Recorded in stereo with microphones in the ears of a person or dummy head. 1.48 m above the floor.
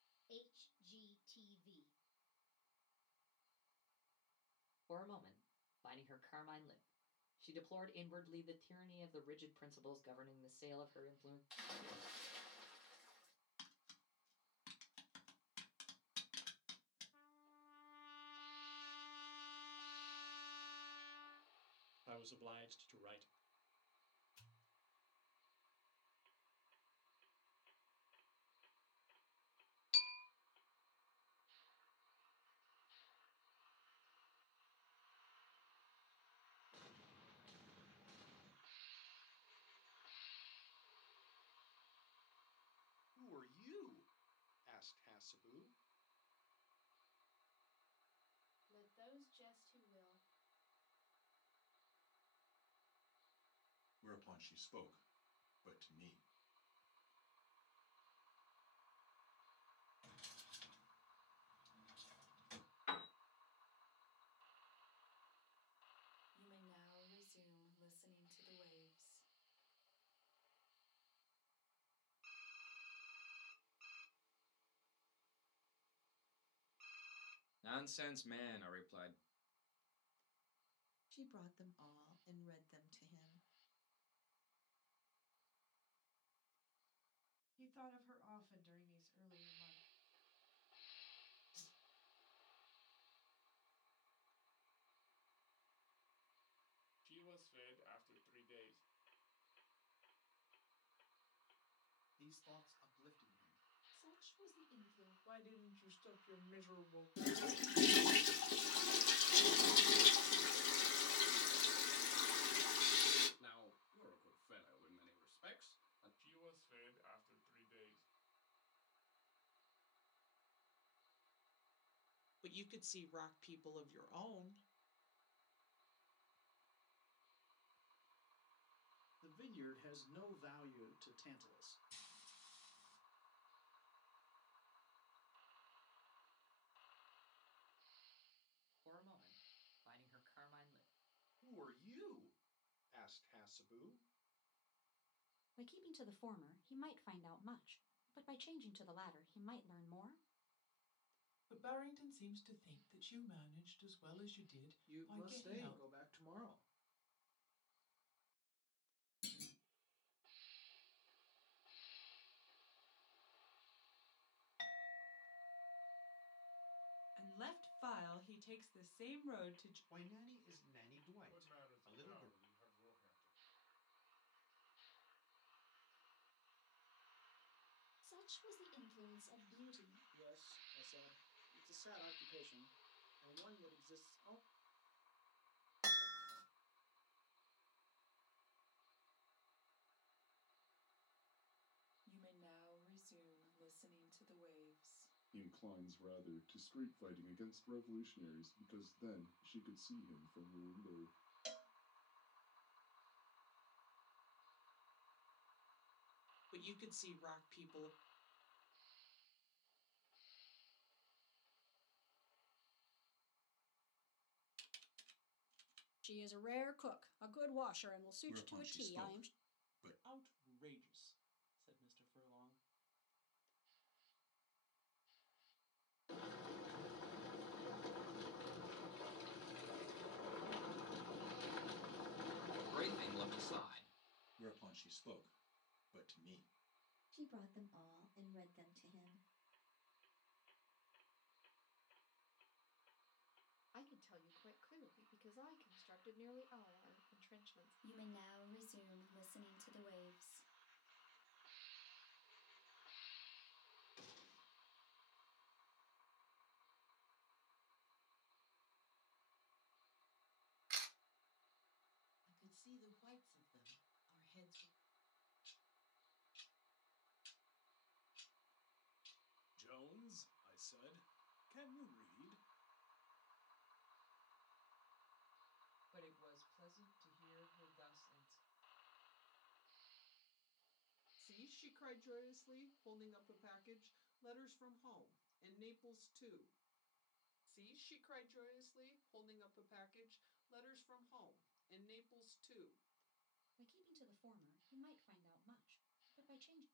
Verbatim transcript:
H G T V. For a moment, biting her carmine lip, she deplored inwardly the tyranny of the rigid principles governing the sale of her influence. I was obliged to write. Who are you? Asked Hassebu. Let those jest who will. Whereupon she spoke, but to me. You may now resume listening to the waves. Nonsense, man, I replied. She brought them all and read them to him. He thought of her often during these earlier months. She was fed after three days. These thoughts uplifted him. Such was the influence. Why didn't you stop your miserable... Now, you're a good fellow in many respects. And she was fed after three days. But you could see rock people of your own. The vineyard has no value to Tantalus. For a moment, biting her carmine lip. Who are you? Asked Hassebu. By keeping to the former, he might find out much, but by changing to the latter, he might learn more. But Barrington seems to think that you managed as well as you did. You must stay and go back tomorrow. And left file, he takes the same road to... Why, Nanny is Nanny Dwight, a little girl. Such was the influence of beauty. Yes, I said. It's a sad occupation, and one that exists... Oh. You may now resume listening to the waves. He inclines rather to street fighting against revolutionaries, because then she could see him from the window. But you could see rock people. She is a rare cook, a good washer, and will suit you to a T. I am but outrageous, said Mister Furlong. Braithing looked aside. Whereupon she spoke, but to me. She brought them all and read them to him. I can tell you quite clearly, because I constructed nearly all our entrenchments. You may now resume listening to the waves. I could see the whites of them. Our heads were... Jones, I said, can you read? But it was pleasant to hear her thus answer. See, she cried joyously, holding up a package. Letters from home, and Naples too. See, she cried joyously, holding up a package. Letters from home, and Naples too. By keeping to the former, he might find out much, but by changing...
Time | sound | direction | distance
0.3 | a woman speaking | 70° left (ahead or behind) | 0.8 m
4.9 | a man speaking | 30° left (ahead or behind) | 0.6 m
11.5 | a splash | centre (ahead or behind) | 0.7 m
13.6 | tapping | 70° left (ahead or behind) | 0.8 m
17.1 | a trumpet | 80° left | 0.9 m
22.1 | a man speaking | 35° right (ahead or behind) | 0.5 m
24.4 | a pop | 70° left (ahead or behind) | 1.2 m
29.9 | a bell | 30° left (ahead or behind) | 1.0 m
36.7 | an explosion | 5° right (ahead or behind) | 0.6 m
43.2 | a man speaking | 45° left (ahead or behind) | 0.5 m
48.7 | a woman speaking | 20° left (ahead or behind) | 1.1 m
54.0 | a man speaking | 70° left (ahead or behind) | 0.8 m
60.0 | a drawer | 5° left (ahead or behind) | 1.3 m
62.9 | a piano | 45° left (ahead or behind) | 0.9 m
66.3 | a woman speaking | 80° left | 1.4 m
72.2 | typing on a keyboard | centre (ahead or behind) | 1.1 m
77.6 | a man speaking | 65° left (ahead or behind) | 0.6 m
81.1 | a woman speaking | 75° left (ahead or behind) | 0.7 m
87.6 | a woman speaking | 5° left (ahead or behind) | 1.3 m
91.5 | a whoosh | 40° left (ahead or behind) | 1.2 m
97.0 | a woman speaking | 40° left (ahead or behind) | 1.2 m
102.2 | a man speaking | 45° left (ahead or behind) | 1.2 m
103.9 | a woman speaking | 65° left (ahead or behind) | 1.4 m
105.2 | a woman speaking | 70° left (ahead or behind) | 1.4 m
107.2 | a toilet flushing | 60° left (ahead or behind) | 0.7 m
113.4 | a man speaking | 75° left (ahead or behind) | 1.4 m
116.2 | a woman speaking | 5° left (ahead or behind) | 1.1 m
122.4 | a woman speaking | 35° left (ahead or behind) | 0.6 m
129.2 | a man speaking | 70° left (ahead or behind) | 1.0 m
131.9 | frying | 55° left (ahead or behind) | 1.5 m
138.8 | a man speaking | 60° right (ahead or behind) | 0.8 m
141.4 | a man speaking | 35° left (ahead or behind) | 0.9 m
145.6 | a woman speaking | 30° left (ahead or behind) | 0.5 m
151.5 | a woman speaking | 85° left | 1.6 m
154.9 | a man speaking | 10° right (ahead or behind) | 0.6 m
159.2 | a clunk | 85° left | 1.6 m
164.6 | a clink | 50° left (ahead or behind) | 1.2 m
167.2 | a woman speaking | 80° left | 0.7 m
169.9 | a man speaking | 10° left (ahead or behind) | 1.2 m
171.3 | a man speaking | 20° left (ahead or behind) | 1.1 m
178.0 | a woman speaking | 65° left (ahead or behind) | 1.2 m
180.1 | a man speaking | 55° right (ahead or behind) | 0.5 m
183.4 | a snare drum | 60° left (ahead or behind) | 1.8 m
185.8 | a chime | 15° right (ahead or behind) | 0.6 m
192.1 | a woman speaking | 10° right (ahead or behind) | 0.8 m
195.3 | a man speaking | 25° left (ahead or behind) | 0.6 m
201.4 | a cowbell | 5° right (ahead or behind) | 0.5 m
206.5 | a woman speaking | 55° left (ahead or behind) | 1.0 m
214.6 | typing on a keyboard | 50° right (ahead or behind) | 0.6 m
216.0 | a woman speaking | 75° left (ahead or behind) | 0.5 m
218.3 | a man speaking | 65° right (ahead or behind) | 0.6 m
220.0 | a woman speaking | 30° right (ahead or behind) | 0.5 m
226.1 | boiling | 65° left (ahead or behind) | 1.6 m
232.6 | a man speaking | 40° left (ahead or behind) | 1.1 m
234.4 | a man speaking | 20° left (ahead or behind) | 0.9 m
237.1 | a woman speaking | 40° right (ahead or behind) | 0.7 m
243.7 | a woman speaking | 40° left (ahead or behind) | 0.7 m
247.8 | a woman speaking | 85° left | 1.0 m
254.0 | a gunshot | 40° left (ahead or behind) | 0.7 m
260.7 | a camera shutter | 55° right (ahead or behind) | 0.6 m
262.3 | a woman speaking | 65° left (ahead or behind) | 1.3 m
263.6 | ticking | 30° left (ahead or behind) | 0.9 m
269.6 | a man speaking | 75° left (ahead or behind) | 0.7 m
275.9 | a woman speaking | 15° left (ahead or behind) | 1.2 m
281.2 | a woman speaking | 65° left (ahead or behind) | 0.7 m
287.5 | a woman speaking | 50° left (ahead or behind) | 0.8 m
293.6 | a woman speaking | 60° right (ahead or behind) | 0.5 m